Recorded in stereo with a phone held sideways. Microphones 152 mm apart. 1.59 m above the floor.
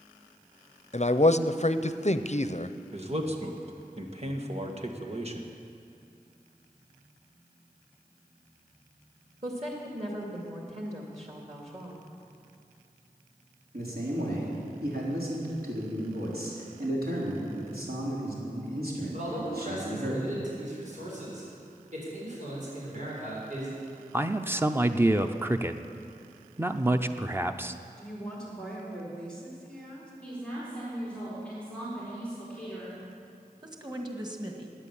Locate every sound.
0.9 s a man speaking: 45° left (ahead or behind), 0.6 m
2.9 s a man speaking: 45° right (ahead or behind), 1.5 m
9.4 s a woman speaking: 45° right (ahead or behind), 2 m
13.7 s a man speaking: 90° right, 3.5 m
19.1 s a man speaking: 55° right (ahead or behind), 6.5 m
24.1 s a man speaking: 15° right (ahead or behind), 0.6 m
28.0 s a woman speaking: 5° left (ahead or behind), 4.5 m
30.2 s a woman speaking: 10° left (ahead or behind), 4 m
33.6 s a woman speaking: 30° right (ahead or behind), 1.8 m